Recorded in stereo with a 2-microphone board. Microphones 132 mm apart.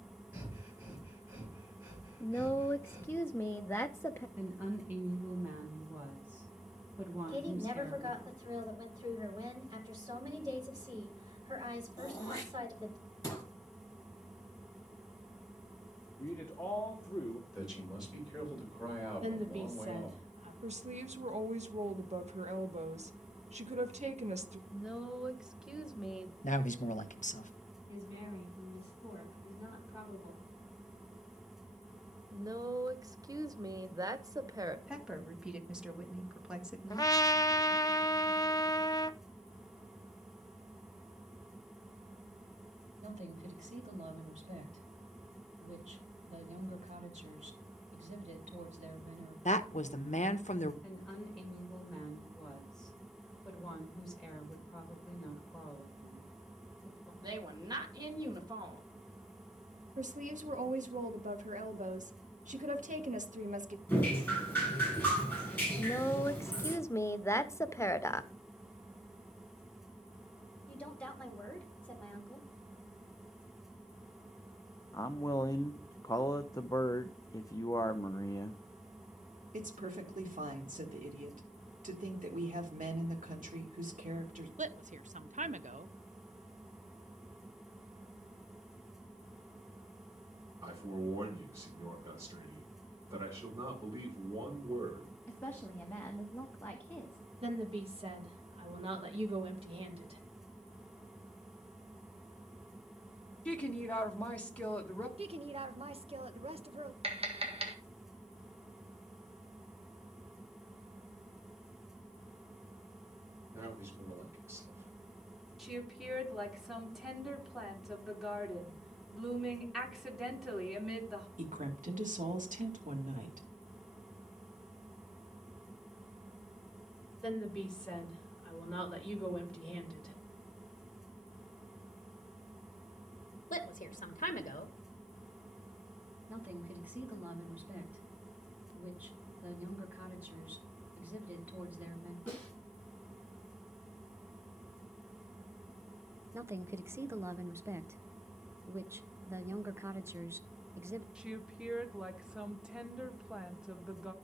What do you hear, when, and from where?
0.3 s breathing: 15° right (ahead or behind), 8.5 m
2.2 s a woman speaking: 20° left (ahead or behind), 0.5 m
4.4 s a woman speaking: 15° right (ahead or behind), 1.7 m
7.3 s a woman speaking: 30° right (ahead or behind), 4 m
12.0 s throat clearing: 25° left (ahead or behind), 2.5 m
16.2 s a man speaking: 20° left (ahead or behind), 1.5 m
17.5 s a man speaking: 5° right (ahead or behind), 7.5 m
19.2 s a woman speaking: 55° right (ahead or behind), 1.9 m
20.6 s a woman speaking: 60° right (ahead or behind), 1.3 m
24.7 s a woman speaking: 5° right (ahead or behind), 1.3 m
26.4 s a man speaking: 70° left (ahead or behind), 1.1 m
27.9 s a woman speaking: 15° right (ahead or behind), 8.5 m
32.3 s a woman speaking: 30° right (ahead or behind), 0.8 m
34.9 s a woman speaking: 5° right (ahead or behind), 1.7 m
36.9 s a trumpet: 30° left (ahead or behind), 0.5 m
43.0 s a woman speaking: 65° right (ahead or behind), 3.5 m
49.5 s a woman speaking: 65° left (ahead or behind), 1.0 m
50.8 s a woman speaking: 5° left (ahead or behind), 5 m
57.2 s a woman speaking: 30° right (ahead or behind), 2.5 m
60.0 s a woman speaking: 70° right (ahead or behind), 1.5 m
63.9 s dripping: 10° left (ahead or behind), 7.5 m
65.8 s a woman speaking: 20° left (ahead or behind), 0.7 m
70.7 s a woman speaking: 10° left (ahead or behind), 3 m
74.9 s a man speaking: 25° left (ahead or behind), 0.5 m
79.5 s a woman speaking: 80° right, 1.7 m
84.6 s a woman speaking: 70° right (ahead or behind), 0.6 m
90.6 s a man speaking: 20° right (ahead or behind), 5 m
95.3 s a woman speaking: 15° left (ahead or behind), 1.4 m
97.4 s a woman speaking: 45° right (ahead or behind), 1.9 m
103.5 s a woman speaking: 10° left (ahead or behind), 2.0 m
105.2 s a woman speaking: 50° right (ahead or behind), 1.0 m
107.0 s tapping: 45° right (ahead or behind), 1.7 m
113.5 s a man speaking: 20° right (ahead or behind), 3.5 m
115.6 s a woman speaking: centre (ahead or behind), 3.5 m
121.4 s a woman speaking: 75° right (ahead or behind), 2 m
127.2 s a woman speaking: 5° left (ahead or behind), 4 m
133.5 s a woman speaking: 85° left, 1.0 m
136.3 s a woman speaking: 15° right (ahead or behind), 2.5 m
142.3 s a snare drum: 10° left (ahead or behind), 8 m
146.3 s a woman speaking: 20° right (ahead or behind), 0.6 m
151.2 s a woman speaking: 5° right (ahead or behind), 0.7 m